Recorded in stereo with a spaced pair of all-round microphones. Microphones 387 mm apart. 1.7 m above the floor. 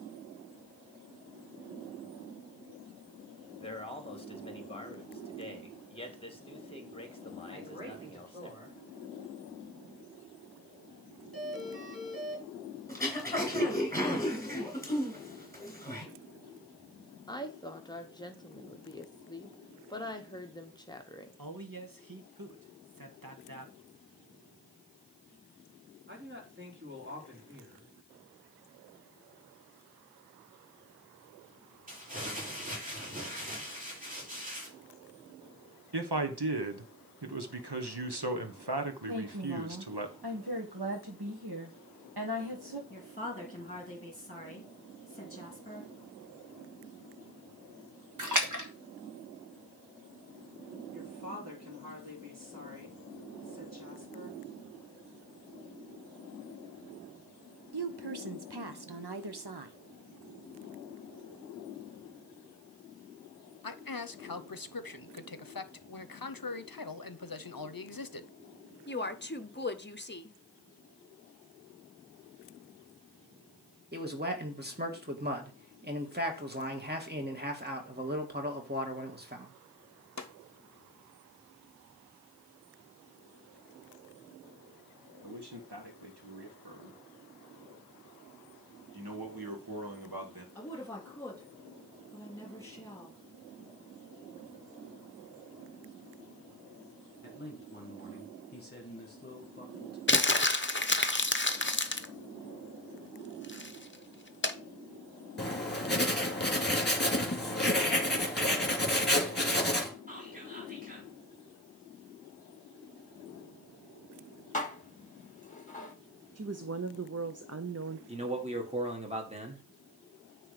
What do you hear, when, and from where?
3.6 s a man speaking: 15° left (ahead or behind), 1.8 m
7.5 s a man speaking: 15° right (ahead or behind), 5 m
11.3 s a doorbell: centre (ahead or behind), 4 m
12.9 s throat clearing: 10° left (ahead or behind), 3 m
17.3 s a woman speaking: 10° left (ahead or behind), 1.0 m
21.4 s a man speaking: 60° right (ahead or behind), 1.5 m
26.1 s a man speaking: 30° right (ahead or behind), 3.5 m
31.9 s crumpling: 20° right (ahead or behind), 4.5 m
35.9 s a man speaking: 80° right, 1.3 m
39.1 s a woman speaking: 70° right (ahead or behind), 1.4 m
42.9 s a woman speaking: 15° left (ahead or behind), 2.5 m
48.2 s a splash: 50° right (ahead or behind), 1.5 m
50.9 s a woman speaking: 40° right (ahead or behind), 2.5 m
57.7 s a woman speaking: 75° right (ahead or behind), 0.8 m
63.6 s a man speaking: 60° left (ahead or behind), 0.8 m
68.9 s a woman speaking: 30° left (ahead or behind), 0.8 m
73.9 s a man speaking: 25° right (ahead or behind), 1.8 m
80.2 s a snare drum: 45° left (ahead or behind), 0.9 m
85.2 s a man speaking: 80° right, 1.6 m
88.9 s a man speaking: 65° right (ahead or behind), 1.9 m
90.5 s a woman speaking: 5° left (ahead or behind), 3.5 m
97.2 s a man speaking: 25° left (ahead or behind), 1.9 m
100.1 s crumpling: 30° left (ahead or behind), 0.8 m
105.4 s writing: 25° left (ahead or behind), 2 m
110.1 s whispering: 20° right (ahead or behind), 5.5 m
114.5 s dishes clattering: 20° left (ahead or behind), 1.6 m
116.3 s a woman speaking: 40° right (ahead or behind), 0.6 m
118.1 s a man speaking: 15° right (ahead or behind), 1.8 m